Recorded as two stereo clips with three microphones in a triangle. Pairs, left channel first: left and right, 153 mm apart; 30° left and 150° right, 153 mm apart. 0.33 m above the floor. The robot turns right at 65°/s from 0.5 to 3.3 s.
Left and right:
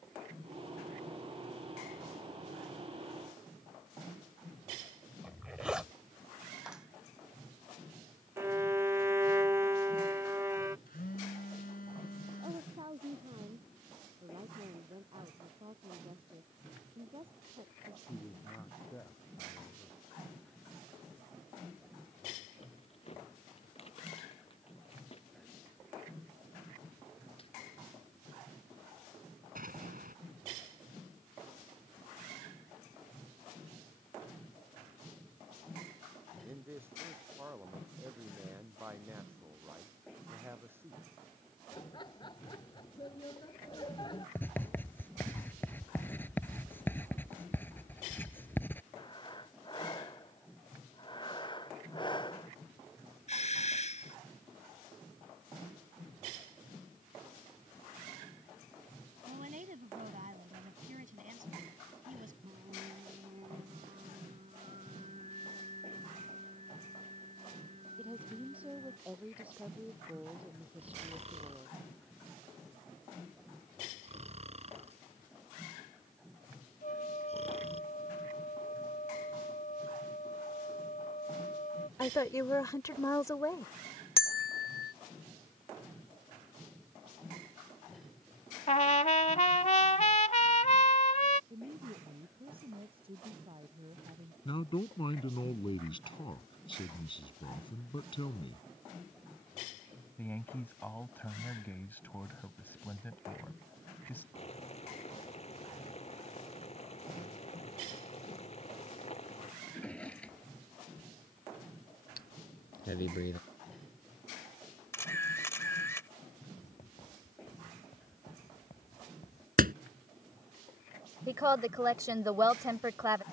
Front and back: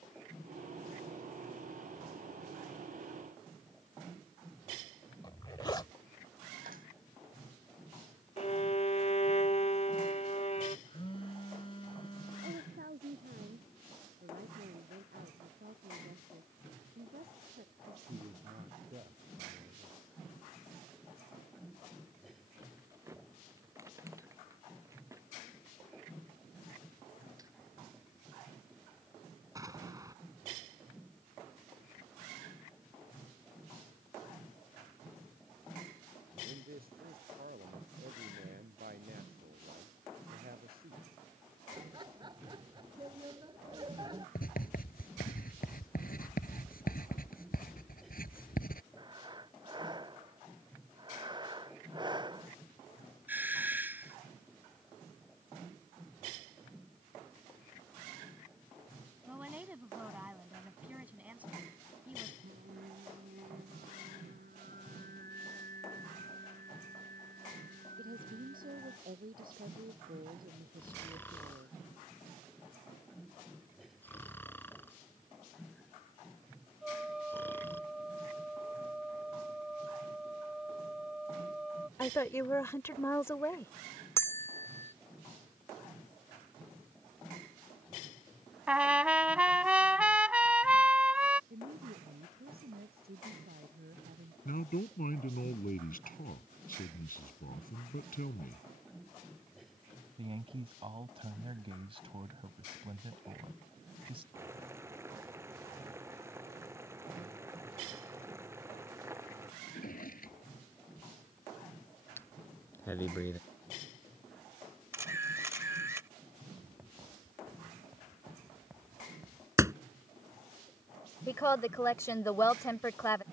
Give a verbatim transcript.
In this first parliament, every man, by natural right, will have a seat. Though a native of Rhode Island and of Puritan ancestry, he was It has been so with every discovery of gold in the history of the world. I thought you were a hundred miles away. Immediately, Percinet stood beside her, having... Now, don't mind an old lady's talk, said Missus Boffin, but tell me. The Yankees all turned their gaze toward her resplendent orb. Just... Heavy breathing. He called the collection the Well-Tempered Clavicle.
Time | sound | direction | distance
5.2 | a zipper | 10° right | ?
6.7 | a clap | 175° right | ?
8.4 | a violin | 15° right | ?
10.9 | a phone buzzing | 80° left | ?
12.4 | a woman speaking | 145° right | ?
18.1 | a man speaking | 165° left | ?
22.6 | keys jangling | 140° left | ?
27.4 | keys jangling | 140° left | ?
29.6 | an explosion | 85° right | ?
36.4 | a man speaking | 165° right | ?
41.7 | laughter | 150° left | ?
44.4 | writing | 15° left | ?
49.0 | breathing | 150° left | ?
53.3 | a doorbell | 130° left | ?
59.3 | a woman speaking | 70° right | ?
62.4 | singing | 135° right | ?
68.0 | a woman speaking | 170° right | ?
70.8 | snoring | 45° right | ?
76.8 | a trumpet | 120° left | ?
82.0 | a woman speaking | 70° left | ?
84.2 | a bell | 100° left | ?
88.7 | a trumpet | 130° left | ?
91.5 | a woman speaking | 145° right | ?
94.5 | a man speaking | 35° left | ?
100.2 | a man speaking | 165° left | ?
104.3 | boiling | 135° left | ?
109.6 | a drawer | 10° left | ?
112.2 | breathing | 105° left | ?
114.9 | a camera shutter | 150° left | ?
116.6 | writing | 130° left | ?
119.6 | a door slam | 80° right | ?
121.3 | a woman speaking | 35° right | ?